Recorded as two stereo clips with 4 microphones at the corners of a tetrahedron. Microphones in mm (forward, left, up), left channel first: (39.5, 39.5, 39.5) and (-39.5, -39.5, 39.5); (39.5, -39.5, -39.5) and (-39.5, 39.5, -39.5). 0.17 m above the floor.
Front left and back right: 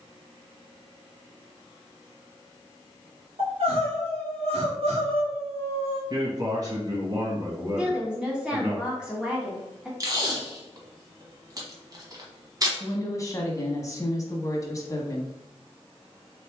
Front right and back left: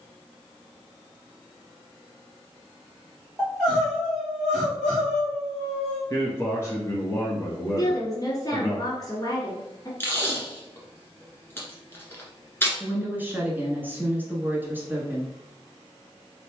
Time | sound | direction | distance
3.4 | crying | 130° right | 2 m
6.1 | a man speaking | 95° right | 1.4 m
7.8 | a woman speaking | 60° right | 1.7 m
10.0 | tape being pulled | 100° right | 1.4 m
12.8 | a woman speaking | 75° left | 1.2 m